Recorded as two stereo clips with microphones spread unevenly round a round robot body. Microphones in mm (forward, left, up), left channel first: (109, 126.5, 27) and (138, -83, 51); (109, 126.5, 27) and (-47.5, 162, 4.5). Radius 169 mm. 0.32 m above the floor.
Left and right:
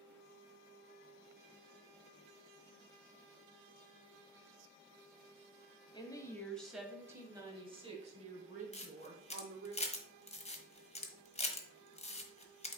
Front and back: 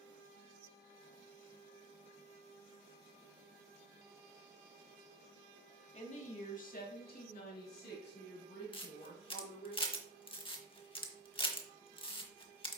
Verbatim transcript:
In the year seventeen ninety-six, near Bridgenorth on the river,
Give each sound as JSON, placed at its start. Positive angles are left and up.
{"t": 5.9, "sound": "a woman speaking", "azimuth_deg": 35, "distance_m": 1.7}
{"t": 8.7, "sound": "a camera shutter", "azimuth_deg": 45, "distance_m": 1.3}